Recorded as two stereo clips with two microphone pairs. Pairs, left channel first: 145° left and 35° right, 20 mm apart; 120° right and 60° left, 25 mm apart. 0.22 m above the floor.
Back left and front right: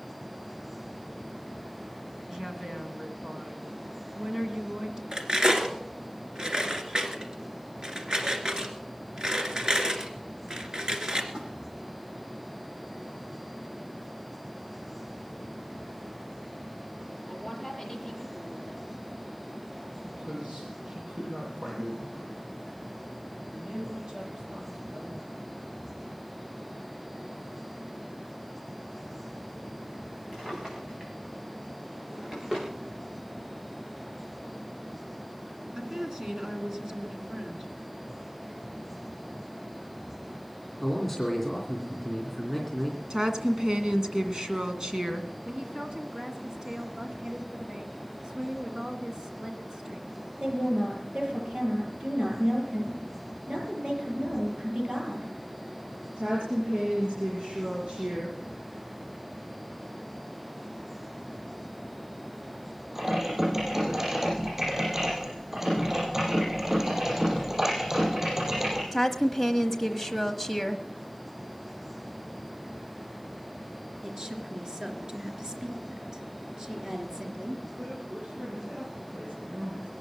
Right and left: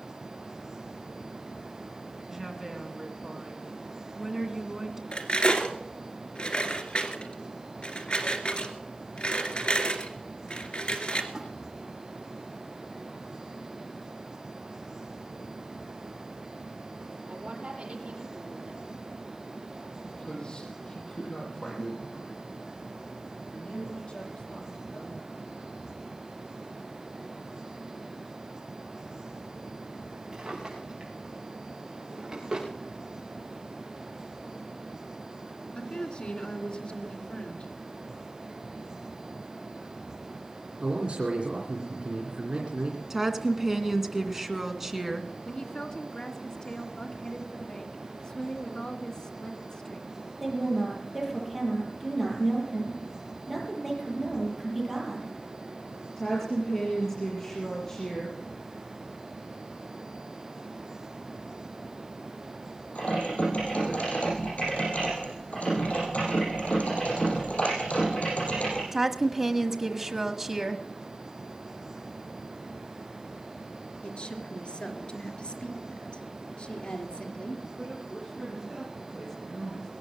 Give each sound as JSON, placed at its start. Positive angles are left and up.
{"t": 2.3, "sound": "a woman speaking", "azimuth_deg": 5, "distance_m": 2.5}
{"t": 5.1, "sound": "cutlery clinking", "azimuth_deg": -75, "distance_m": 1.9}
{"t": 11.3, "sound": "a splash", "azimuth_deg": 10, "distance_m": 7.5}
{"t": 17.3, "sound": "a woman speaking", "azimuth_deg": 50, "distance_m": 6.0}
{"t": 20.0, "sound": "a man speaking", "azimuth_deg": -55, "distance_m": 6.5}
{"t": 23.5, "sound": "a man speaking", "azimuth_deg": -65, "distance_m": 6.5}
{"t": 30.3, "sound": "a drawer", "azimuth_deg": 15, "distance_m": 6.5}
{"t": 35.8, "sound": "a woman speaking", "azimuth_deg": -75, "distance_m": 2.5}
{"t": 40.8, "sound": "a man speaking", "azimuth_deg": 60, "distance_m": 2.5}
{"t": 43.1, "sound": "a woman speaking", "azimuth_deg": -5, "distance_m": 1.9}
{"t": 45.5, "sound": "a woman speaking", "azimuth_deg": -60, "distance_m": 2.0}
{"t": 50.4, "sound": "a woman speaking", "azimuth_deg": -15, "distance_m": 6.0}
{"t": 56.2, "sound": "a woman speaking", "azimuth_deg": -40, "distance_m": 4.0}
{"t": 63.0, "sound": "typing on a keyboard", "azimuth_deg": -105, "distance_m": 9.0}
{"t": 68.9, "sound": "a woman speaking", "azimuth_deg": 55, "distance_m": 1.0}
{"t": 74.0, "sound": "a woman speaking", "azimuth_deg": -75, "distance_m": 2.5}
{"t": 77.8, "sound": "a woman speaking", "azimuth_deg": -35, "distance_m": 6.0}